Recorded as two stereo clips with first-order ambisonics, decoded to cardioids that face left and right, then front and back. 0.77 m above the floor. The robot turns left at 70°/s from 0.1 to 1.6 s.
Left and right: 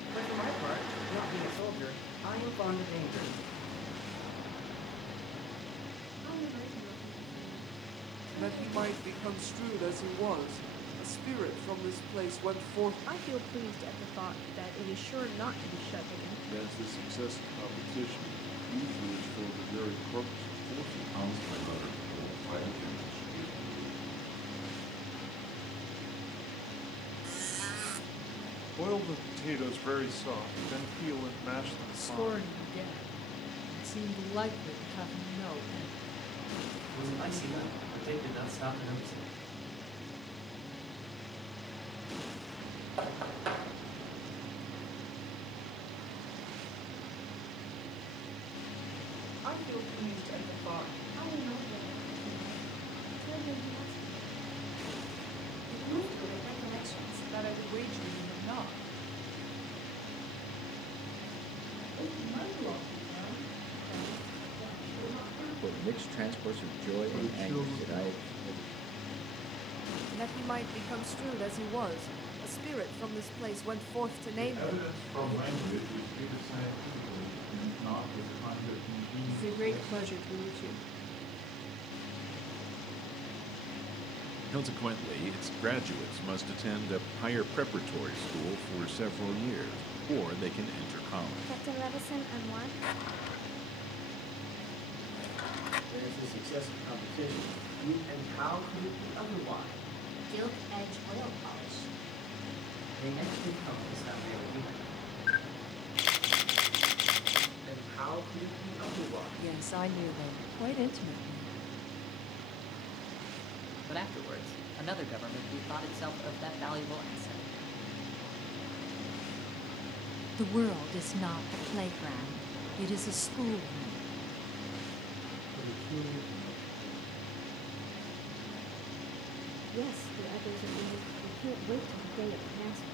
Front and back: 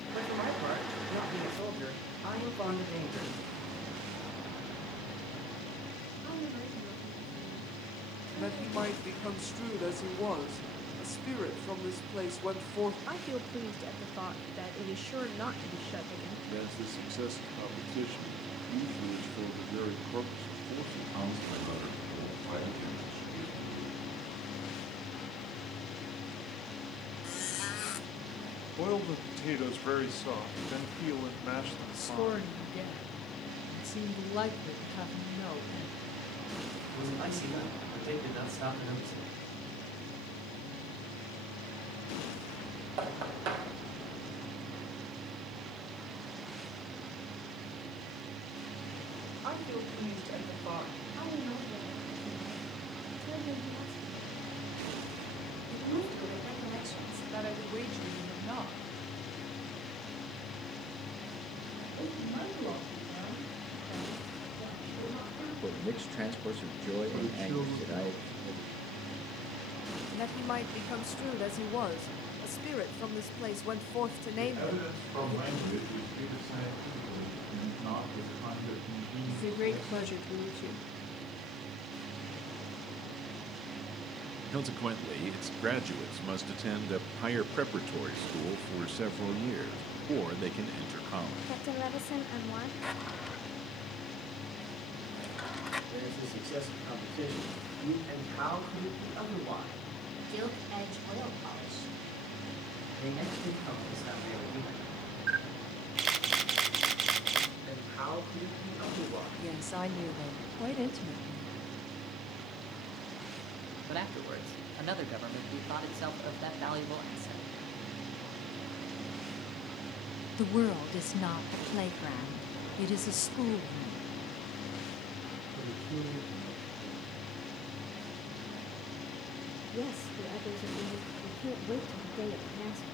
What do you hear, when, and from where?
0.1 s a man speaking: 150° right, 2 m; by 3.4 s 105° left, 2 m
6.2 s a woman speaking: 135° right, 8.5 m
8.3 s a woman speaking: 85° right, 1.2 m
13.1 s a woman speaking: 110° right, 0.5 m
16.5 s a man speaking: 165° right, 1.5 m
21.1 s a man speaking: 140° right, 6 m
27.2 s a squeak: 40° right, 0.6 m
28.8 s a man speaking: 20° left, 1.1 m
31.9 s a woman speaking: 35° left, 1.2 m
36.9 s a man speaking: 155° right, 5 m
43.0 s knocking: 160° right, 3 m
49.4 s a woman speaking: 145° right, 4 m
51.2 s a woman speaking: 135° right, 1.5 m
55.7 s a woman speaking: 140° right, 7.5 m
57.3 s a woman speaking: 115° right, 1.3 m
61.9 s a woman speaking: 135° right, 3.5 m
65.6 s a man speaking: 100° right, 1.0 m
67.1 s a man speaking: 155° right, 1.2 m
70.1 s a woman speaking: 20° right, 0.6 m
74.4 s a man speaking: 155° right, 5 m
79.3 s a woman speaking: 20° right, 1.2 m
84.5 s a man speaking: 140° right, 0.5 m
91.5 s a woman speaking: 25° right, 0.8 m
92.8 s a drawer: 85° left, 0.6 m
95.9 s a man speaking: 140° right, 9.5 m
98.1 s a man speaking: 135° right, 7.5 m
100.3 s a woman speaking: 140° right, 5.5 m
102.9 s a man speaking: 135° right, 8 m
105.3 s a camera shutter: 120° left, 0.6 m
107.7 s a man speaking: 130° right, 8 m
109.4 s a woman speaking: 80° left, 0.6 m
113.9 s a man speaking: 175° right, 1.0 m
120.4 s a woman speaking: straight ahead, 0.6 m
125.5 s a man speaking: 125° right, 9.5 m
129.7 s a woman speaking: 75° right, 0.8 m